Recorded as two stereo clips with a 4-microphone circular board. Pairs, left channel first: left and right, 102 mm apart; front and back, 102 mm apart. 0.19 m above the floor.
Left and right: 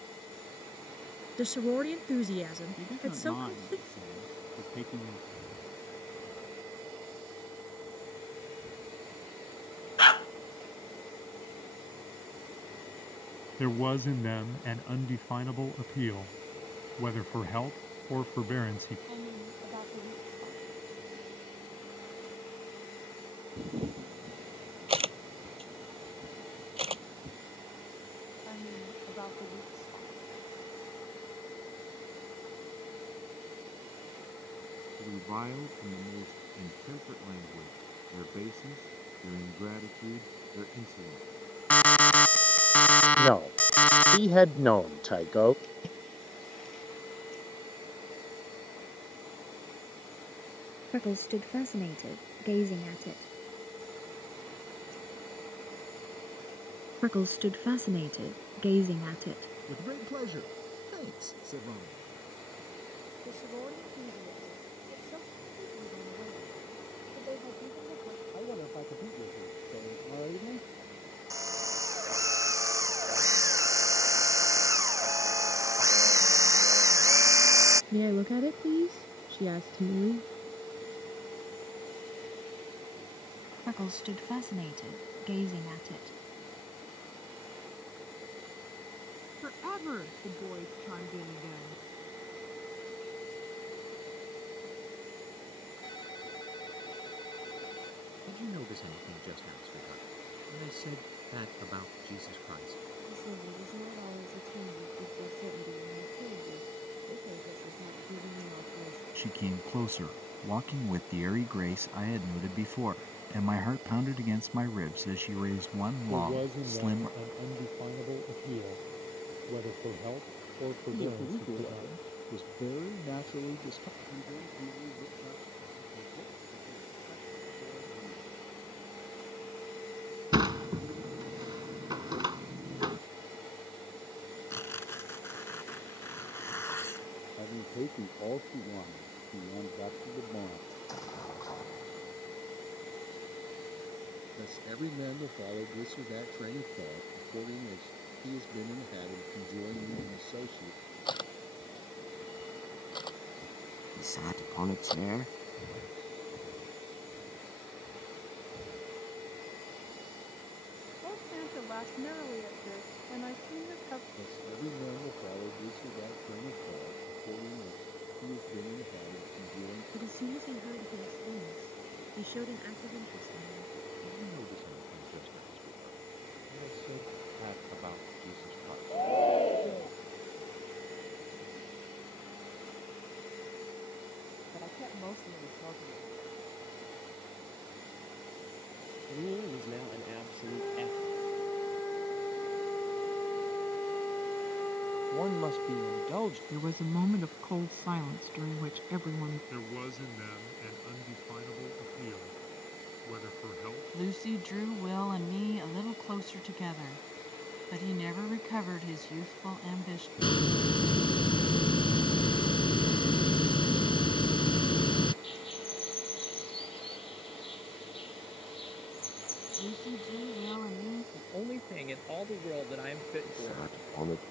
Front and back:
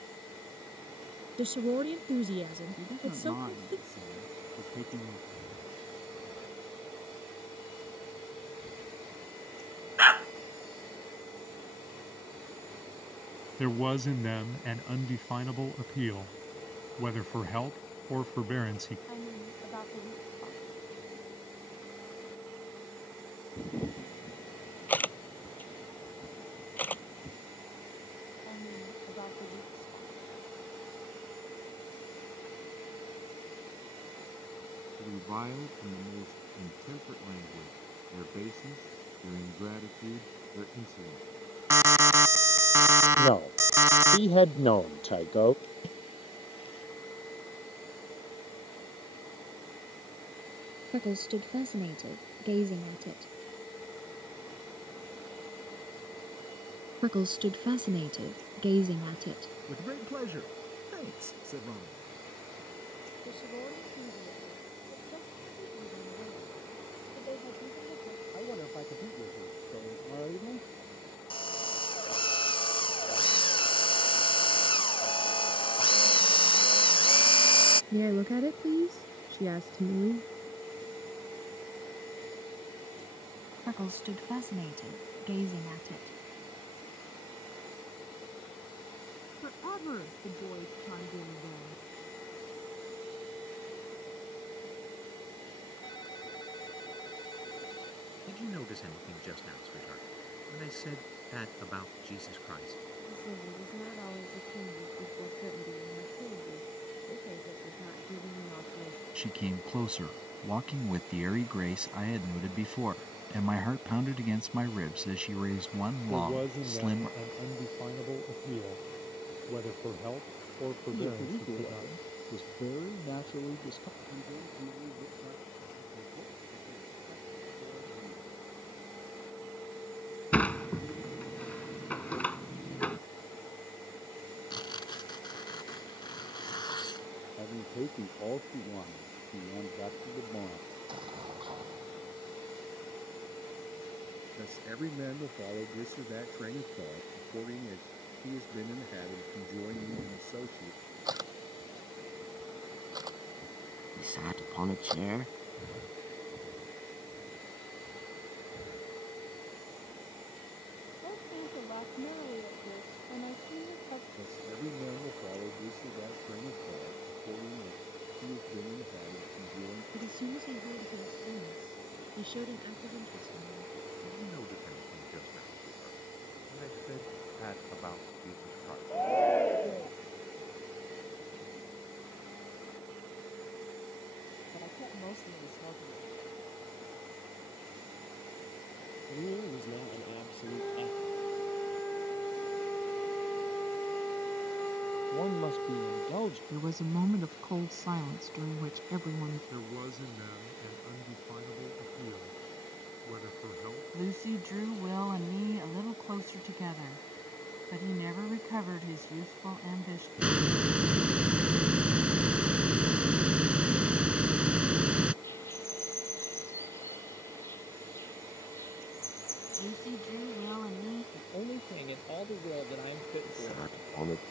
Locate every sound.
1.4 s a woman speaking: 175° right
2.8 s a man speaking: 160° left
5.3 s breathing: 25° left
10.0 s a dog barking: 115° left
13.6 s a man speaking: 85° left
19.1 s a woman speaking: 70° right
23.6 s a camera shutter: 70° right
28.4 s a woman speaking: 25° left
35.0 s a man speaking: 135° right
41.7 s an alarm: 150° left
43.2 s a man speaking: 10° left
45.6 s a splash: 5° left
50.9 s a woman speaking: 160° left
57.0 s a woman speaking: 155° right
59.7 s a man speaking: 120° right
63.2 s a woman speaking: 30° right
68.3 s a man speaking: 55° left
71.3 s a drill: 30° right
77.9 s a woman speaking: 130° right
83.7 s a woman speaking: 150° right
89.4 s a woman speaking: 10° right
95.8 s a ringtone: 45° left
98.3 s a man speaking: 85° right
103.1 s a woman speaking: 75° right
109.2 s a man speaking: 115° right
116.1 s a man speaking: 95° right
120.9 s a man speaking: 45° left
124.0 s a man speaking: 145° left
130.3 s a sliding door: 70° right
134.5 s tearing paper: 30° left
137.4 s a man speaking: 60° left
140.7 s an explosion: 145° left
144.4 s a man speaking: 120° right
149.7 s a camera shutter: 130° left
154.0 s a man speaking: 115° left
155.6 s breathing: 70° left
161.0 s a woman speaking: 15° left
164.2 s a man speaking: 120° left
169.9 s a woman speaking: 155° right
174.0 s a man speaking: 65° right
178.9 s a shout: 70° left
184.5 s a woman speaking: 20° left
189.1 s a man speaking: 10° right
190.5 s a flute: 55° left
195.1 s a man speaking: straight ahead
196.5 s a woman speaking: 155° right
199.5 s a man speaking: straight behind
203.9 s a woman speaking: 170° left
210.2 s a hiss: 105° left
215.2 s a bird: 65° left
219.6 s a woman speaking: 90° left
221.1 s a man speaking: straight ahead
223.2 s a man speaking: 50° left